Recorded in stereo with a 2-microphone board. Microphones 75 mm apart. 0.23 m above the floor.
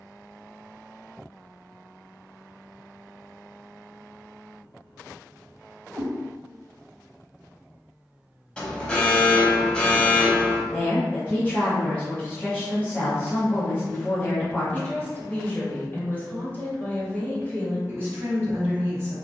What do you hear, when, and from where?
5.9 s a cat meowing: 45° right (ahead or behind), 1.1 m
8.6 s an alarm: 15° left (ahead or behind), 0.8 m
10.7 s a woman speaking: 20° left (ahead or behind), 1.1 m
14.7 s a woman speaking: 25° left (ahead or behind), 1.5 m
17.9 s a woman speaking: 30° right (ahead or behind), 1.7 m